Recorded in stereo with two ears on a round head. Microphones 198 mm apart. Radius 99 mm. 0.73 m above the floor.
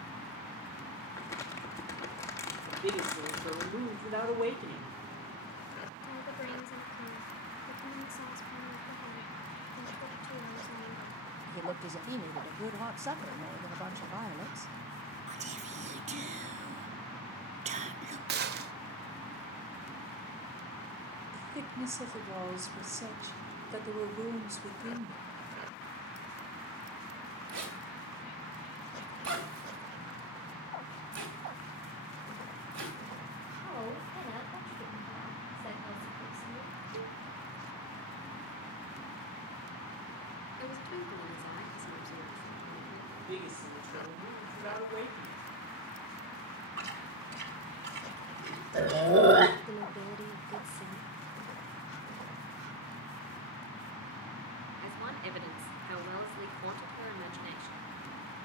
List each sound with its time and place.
1.1 s crumpling: 15° left (ahead or behind), 1.9 m
2.7 s a woman speaking: 45° right (ahead or behind), 2.5 m
6.0 s a woman speaking: 40° left (ahead or behind), 1.4 m
11.5 s a woman speaking: 15° right (ahead or behind), 1.1 m
15.3 s whispering: 30° right (ahead or behind), 0.6 m
18.3 s a gunshot: 45° right (ahead or behind), 0.6 m
21.3 s a woman speaking: 10° right (ahead or behind), 1.3 m
27.5 s a zipper: 55° right (ahead or behind), 3 m
33.6 s a woman speaking: 5° right (ahead or behind), 4 m
36.9 s a cowbell: 45° right (ahead or behind), 0.6 m
40.6 s a woman speaking: 50° left (ahead or behind), 2.5 m
43.1 s a woman speaking: 60° right (ahead or behind), 9.5 m
46.8 s chewing: 50° right (ahead or behind), 2.0 m
49.7 s a woman speaking: 5° right (ahead or behind), 3 m
54.8 s a woman speaking: 60° right (ahead or behind), 2.0 m